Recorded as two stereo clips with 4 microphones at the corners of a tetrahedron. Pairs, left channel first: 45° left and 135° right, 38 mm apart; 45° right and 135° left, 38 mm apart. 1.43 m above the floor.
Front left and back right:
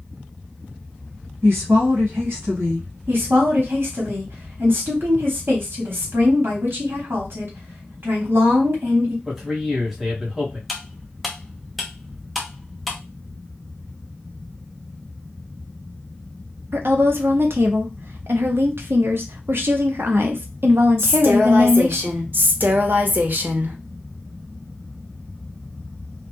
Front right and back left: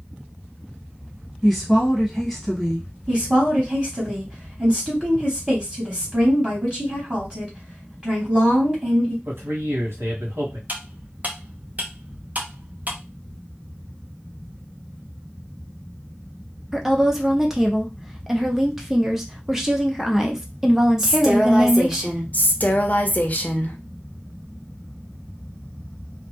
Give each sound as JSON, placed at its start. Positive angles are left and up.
{"t": 1.4, "sound": "a woman speaking", "azimuth_deg": -135, "distance_m": 1.3}
{"t": 3.1, "sound": "a woman speaking", "azimuth_deg": -160, "distance_m": 1.1}
{"t": 9.2, "sound": "a man speaking", "azimuth_deg": 135, "distance_m": 1.0}
{"t": 10.7, "sound": "cutlery clinking", "azimuth_deg": 135, "distance_m": 0.6}
{"t": 16.7, "sound": "a woman speaking", "azimuth_deg": -145, "distance_m": 0.6}
{"t": 21.0, "sound": "a woman speaking", "azimuth_deg": -145, "distance_m": 0.9}
{"t": 22.3, "sound": "a woman speaking", "azimuth_deg": -95, "distance_m": 0.6}